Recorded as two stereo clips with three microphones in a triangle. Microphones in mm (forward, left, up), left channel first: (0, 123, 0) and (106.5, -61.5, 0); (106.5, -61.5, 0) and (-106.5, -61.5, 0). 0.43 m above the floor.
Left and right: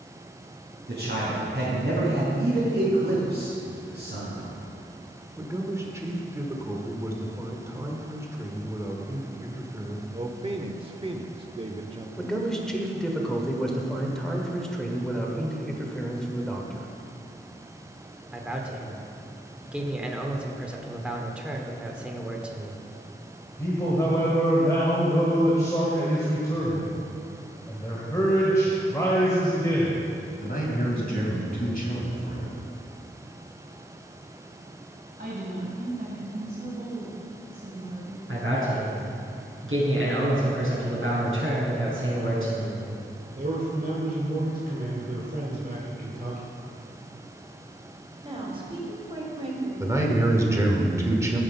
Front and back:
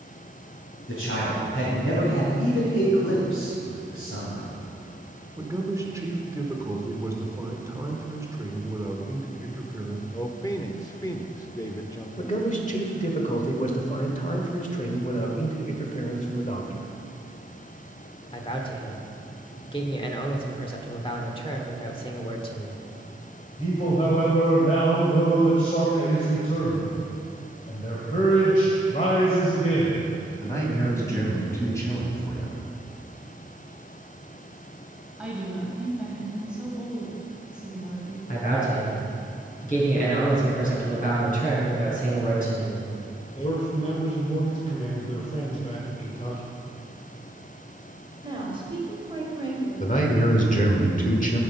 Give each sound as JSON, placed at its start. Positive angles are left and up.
{"t": 0.9, "sound": "a man speaking", "azimuth_deg": -35, "distance_m": 3.0}
{"t": 5.4, "sound": "a man speaking", "azimuth_deg": -120, "distance_m": 1.2}
{"t": 10.1, "sound": "a man speaking", "azimuth_deg": -55, "distance_m": 0.8}
{"t": 12.2, "sound": "a man speaking", "azimuth_deg": 35, "distance_m": 1.4}
{"t": 18.3, "sound": "a man speaking", "azimuth_deg": 20, "distance_m": 1.2}
{"t": 23.6, "sound": "a man speaking", "azimuth_deg": 45, "distance_m": 1.7}
{"t": 30.4, "sound": "a man speaking", "azimuth_deg": 75, "distance_m": 3.0}
{"t": 35.2, "sound": "a woman speaking", "azimuth_deg": -95, "distance_m": 2.0}
{"t": 38.3, "sound": "a man speaking", "azimuth_deg": -50, "distance_m": 4.0}
{"t": 43.4, "sound": "a man speaking", "azimuth_deg": -45, "distance_m": 1.6}
{"t": 48.2, "sound": "a woman speaking", "azimuth_deg": -115, "distance_m": 2.0}
{"t": 49.8, "sound": "a man speaking", "azimuth_deg": 5, "distance_m": 1.4}